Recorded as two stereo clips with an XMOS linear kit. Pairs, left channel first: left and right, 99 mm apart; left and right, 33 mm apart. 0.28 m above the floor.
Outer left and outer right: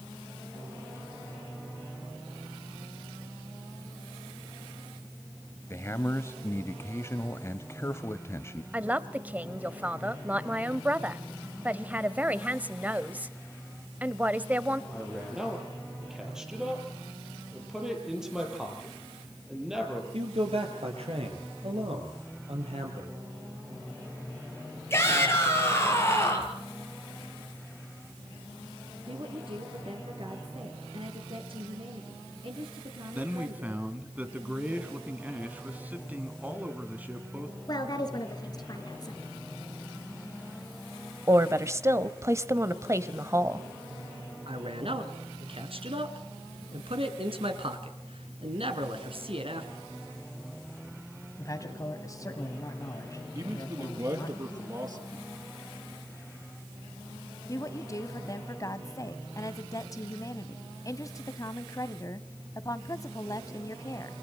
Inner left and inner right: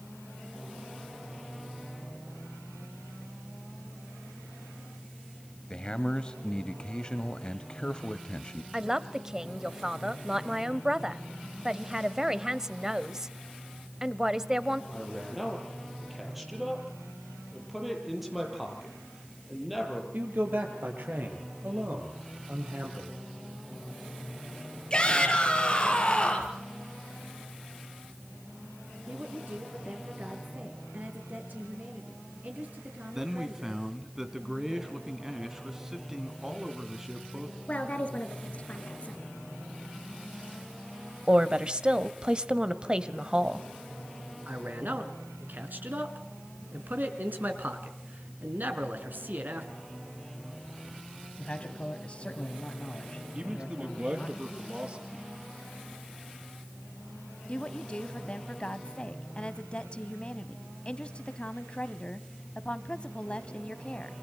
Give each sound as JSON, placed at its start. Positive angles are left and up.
{"t": 5.7, "sound": "a man speaking", "side_deg": 25, "distance_m": 1.1}
{"t": 8.7, "sound": "a man speaking", "side_deg": -15, "distance_m": 1.1}
{"t": 14.9, "sound": "a man speaking", "side_deg": -5, "distance_m": 7.5}
{"t": 20.1, "sound": "a man speaking", "side_deg": -80, "distance_m": 6.0}
{"t": 24.9, "sound": "a shout", "side_deg": 25, "distance_m": 6.0}
{"t": 29.1, "sound": "a woman speaking", "side_deg": -60, "distance_m": 4.5}
{"t": 33.1, "sound": "a man speaking", "side_deg": -15, "distance_m": 3.0}
{"t": 37.7, "sound": "a woman speaking", "side_deg": 45, "distance_m": 4.0}
{"t": 41.3, "sound": "a woman speaking", "side_deg": -30, "distance_m": 1.4}
{"t": 44.5, "sound": "a man speaking", "side_deg": -70, "distance_m": 3.5}
{"t": 51.4, "sound": "a man speaking", "side_deg": 35, "distance_m": 2.0}
{"t": 53.4, "sound": "a man speaking", "side_deg": -40, "distance_m": 5.0}
{"t": 57.5, "sound": "a woman speaking", "side_deg": 35, "distance_m": 1.4}